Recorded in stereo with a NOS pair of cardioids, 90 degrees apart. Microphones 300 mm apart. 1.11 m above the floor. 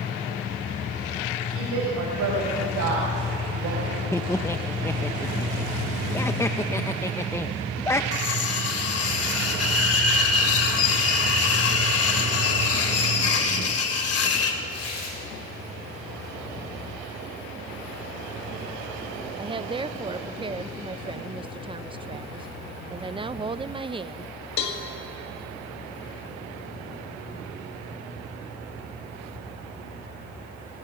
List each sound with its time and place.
1.5 s a woman speaking: 60° right, 5 m
4.1 s laughter: 10° left, 0.7 m
8.1 s cutlery clinking: 55° left, 2.5 m
14.7 s tearing paper: 60° left, 6.5 m
19.4 s a woman speaking: 20° right, 0.6 m
24.6 s a cowbell: 65° left, 1.8 m